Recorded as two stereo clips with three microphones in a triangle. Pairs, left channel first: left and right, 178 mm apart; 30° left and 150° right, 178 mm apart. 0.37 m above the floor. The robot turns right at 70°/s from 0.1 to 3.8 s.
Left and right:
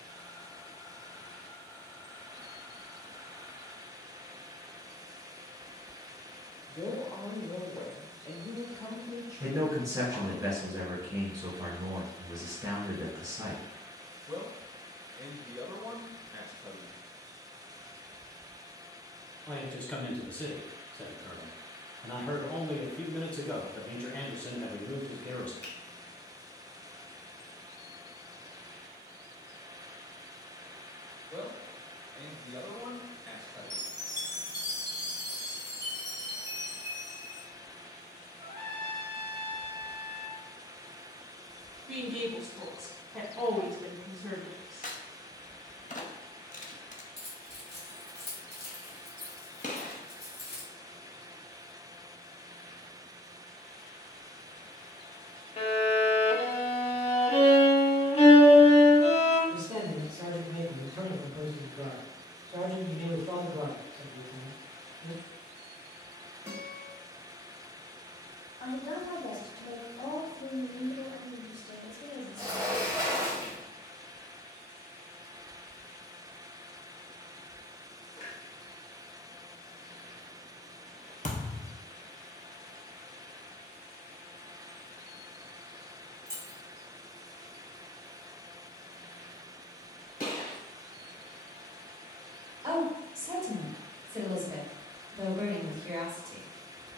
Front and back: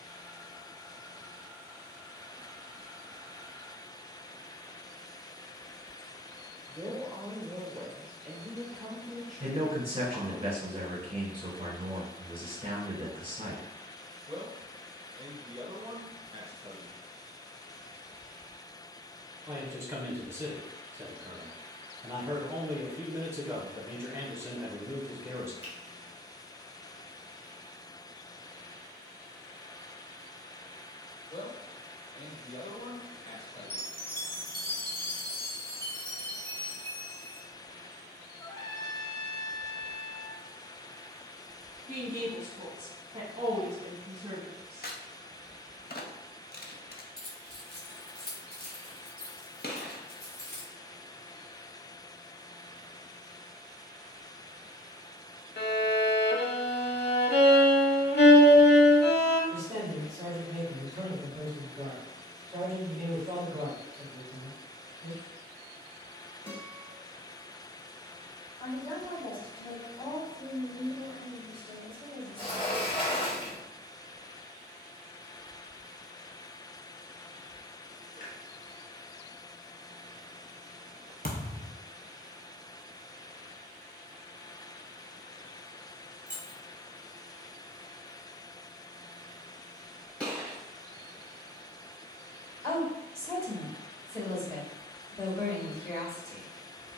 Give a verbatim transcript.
Go on your way, and you will come to a tree. He had no conception that vessels ever came so far north, and was astounded at the sight. Well, and the other one? Asked Cousin. I had just come into the city, said the Colonel, and I heard only a few minutes ago that Major Anderson had removed his garrison. Well, and the other one? Asked Cousin. Green Gables folks had always been conservatives. Certainly, said Elizabeth, though burning with curiosity.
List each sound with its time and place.
6.7 s a man speaking: 125° left, 0.9 m
9.4 s a man speaking: 145° right, 1.1 m
14.3 s a man speaking: 150° right, 0.9 m
19.5 s a man speaking: 160° left, 1.1 m
25.6 s a finger snap: 145° left, 1.2 m
31.3 s a man speaking: straight ahead, 1.3 m
33.7 s a chime: 85° right, 0.8 m
38.4 s a trumpet: 35° right, 0.7 m
41.9 s a woman speaking: 170° left, 1.1 m
44.8 s a crack: 50° left, 0.5 m
47.2 s keys jangling: 40° left, 1.4 m
49.6 s a gunshot: 50° left, 0.5 m
55.6 s a violin: 40° left, 0.5 m
59.5 s a man speaking: 110° right, 1.4 m
66.5 s a guitar: 20° right, 1.5 m
68.6 s a woman speaking: 90° left, 2.0 m
72.4 s a sliding door: 25° right, 0.9 m
78.2 s a clunk: 50° left, 0.9 m
81.2 s a thud: 55° left, 0.8 m
86.3 s keys jangling: 65° right, 1.1 m
90.2 s a gunshot: 110° left, 1.8 m
92.6 s a woman speaking: 35° right, 1.6 m